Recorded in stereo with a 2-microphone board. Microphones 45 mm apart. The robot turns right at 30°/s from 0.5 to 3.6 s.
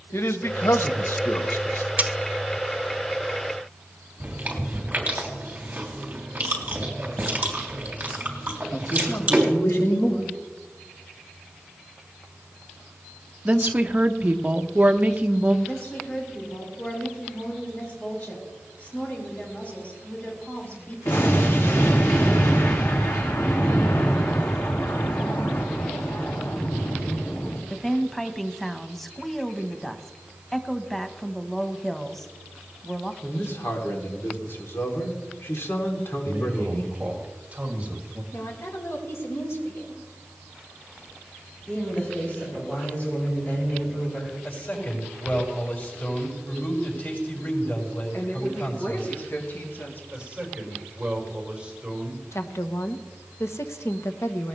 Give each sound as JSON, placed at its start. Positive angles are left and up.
{"t": 0.1, "sound": "a man speaking", "azimuth_deg": 75, "distance_m": 1.2}
{"t": 2.0, "sound": "cutlery clinking", "side_deg": -35, "distance_m": 0.6}
{"t": 4.2, "sound": "chewing", "side_deg": -40, "distance_m": 3.0}
{"t": 8.7, "sound": "a man speaking", "side_deg": 75, "distance_m": 3.5}
{"t": 13.4, "sound": "a woman speaking", "side_deg": -35, "distance_m": 0.9}
{"t": 15.7, "sound": "a woman speaking", "side_deg": 35, "distance_m": 7.5}
{"t": 21.1, "sound": "an explosion", "side_deg": 70, "distance_m": 2.5}
{"t": 27.7, "sound": "a woman speaking", "side_deg": 10, "distance_m": 1.3}
{"t": 33.2, "sound": "a man speaking", "side_deg": 60, "distance_m": 3.0}
{"t": 36.2, "sound": "a man speaking", "side_deg": -35, "distance_m": 2.5}
{"t": 38.3, "sound": "a woman speaking", "side_deg": 80, "distance_m": 4.0}
{"t": 41.7, "sound": "a woman speaking", "side_deg": 30, "distance_m": 6.5}
{"t": 44.4, "sound": "a man speaking", "side_deg": 50, "distance_m": 5.5}
{"t": 48.1, "sound": "a woman speaking", "side_deg": 45, "distance_m": 3.5}
{"t": 50.1, "sound": "a man speaking", "side_deg": -20, "distance_m": 5.0}
{"t": 52.3, "sound": "a woman speaking", "side_deg": 80, "distance_m": 1.1}